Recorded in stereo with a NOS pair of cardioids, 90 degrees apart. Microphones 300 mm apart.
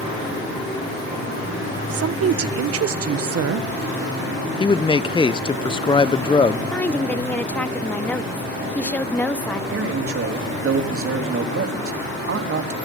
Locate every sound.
1.9 s a woman speaking: 50° right, 1.1 m
4.6 s a man speaking: 15° left, 0.9 m
6.7 s a woman speaking: 5° left, 1.1 m
9.7 s a man speaking: 45° right, 4 m